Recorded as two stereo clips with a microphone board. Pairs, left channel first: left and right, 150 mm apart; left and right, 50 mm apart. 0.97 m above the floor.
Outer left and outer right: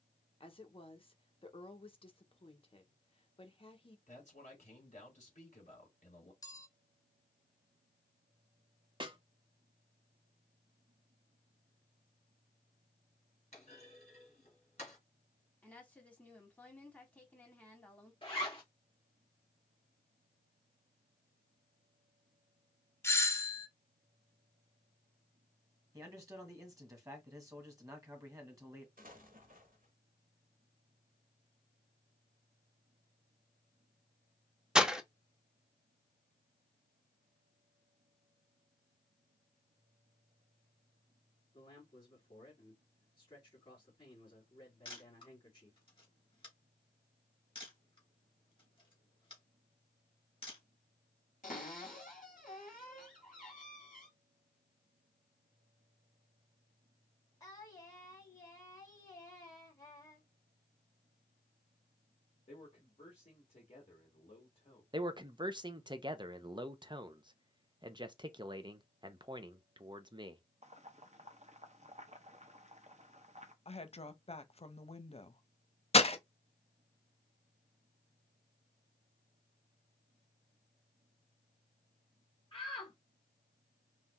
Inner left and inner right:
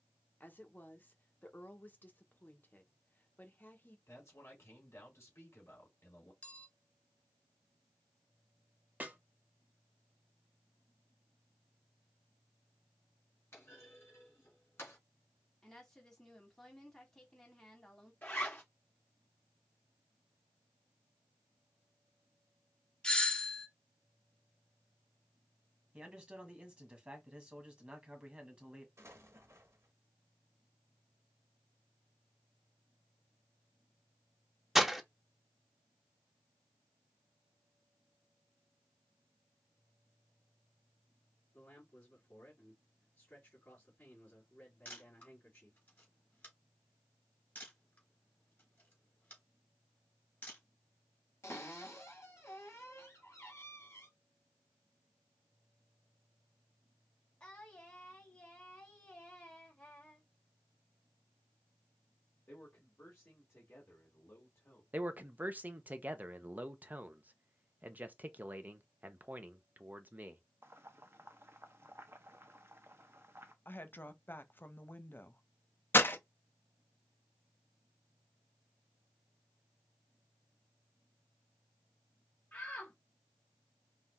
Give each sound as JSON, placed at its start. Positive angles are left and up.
{"t": 0.4, "sound": "a woman speaking", "side_deg": 35, "distance_m": 1.0}
{"t": 4.1, "sound": "a man speaking", "side_deg": 50, "distance_m": 3.5}
{"t": 6.4, "sound": "a bell", "side_deg": 25, "distance_m": 0.8}
{"t": 9.0, "sound": "a snare drum", "side_deg": -35, "distance_m": 0.9}
{"t": 13.5, "sound": "a clunk", "side_deg": 45, "distance_m": 3.0}
{"t": 15.6, "sound": "a woman speaking", "side_deg": 10, "distance_m": 2.0}
{"t": 18.2, "sound": "a zipper", "side_deg": 35, "distance_m": 2.5}
{"t": 23.0, "sound": "a doorbell", "side_deg": 15, "distance_m": 0.6}
{"t": 25.9, "sound": "a man speaking", "side_deg": -20, "distance_m": 1.6}
{"t": 29.0, "sound": "an explosion", "side_deg": -65, "distance_m": 1.2}
{"t": 34.8, "sound": "breaking glass", "side_deg": -5, "distance_m": 0.6}
{"t": 41.5, "sound": "a man speaking", "side_deg": 30, "distance_m": 3.5}
{"t": 44.9, "sound": "a camera shutter", "side_deg": 35, "distance_m": 3.5}
{"t": 51.4, "sound": "a cupboard door", "side_deg": 60, "distance_m": 3.5}
{"t": 57.4, "sound": "singing", "side_deg": 20, "distance_m": 2.5}
{"t": 62.5, "sound": "a man speaking", "side_deg": 40, "distance_m": 1.9}
{"t": 64.9, "sound": "a man speaking", "side_deg": -30, "distance_m": 0.6}
{"t": 70.6, "sound": "boiling", "side_deg": -45, "distance_m": 0.8}
{"t": 73.7, "sound": "a woman speaking", "side_deg": 40, "distance_m": 0.7}
{"t": 75.9, "sound": "breaking glass", "side_deg": 40, "distance_m": 0.6}
{"t": 82.5, "sound": "a shout", "side_deg": 35, "distance_m": 2.0}